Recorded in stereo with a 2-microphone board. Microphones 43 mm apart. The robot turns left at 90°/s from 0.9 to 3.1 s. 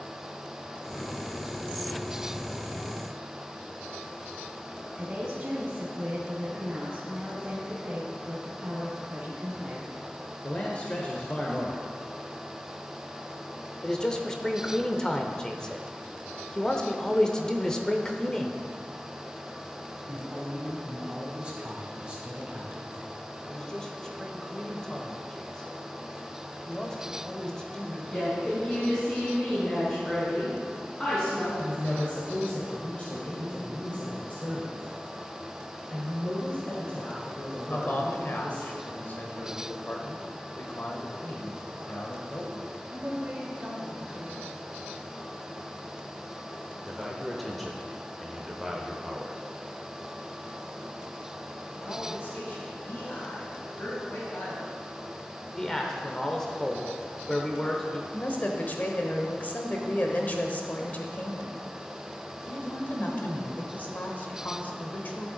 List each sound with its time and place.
5.0 s a woman speaking: 20° right (ahead or behind), 2.0 m
10.4 s a man speaking: 25° left (ahead or behind), 1.0 m
13.8 s a man speaking: 15° left (ahead or behind), 0.8 m
20.1 s a man speaking: 25° right (ahead or behind), 2.5 m
23.5 s a man speaking: 15° left (ahead or behind), 1.4 m
28.1 s a woman speaking: 15° left (ahead or behind), 4 m
31.6 s a woman speaking: 35° left (ahead or behind), 1.6 m
37.7 s a man speaking: 45° left (ahead or behind), 1.3 m
42.9 s a woman speaking: 30° right (ahead or behind), 1.7 m
46.9 s a man speaking: centre (ahead or behind), 0.9 m
51.8 s a man speaking: 55° left (ahead or behind), 2 m
55.6 s a man speaking: 10° left (ahead or behind), 0.8 m
58.1 s a woman speaking: 40° left (ahead or behind), 1.1 m
62.5 s a woman speaking: 45° left (ahead or behind), 1.2 m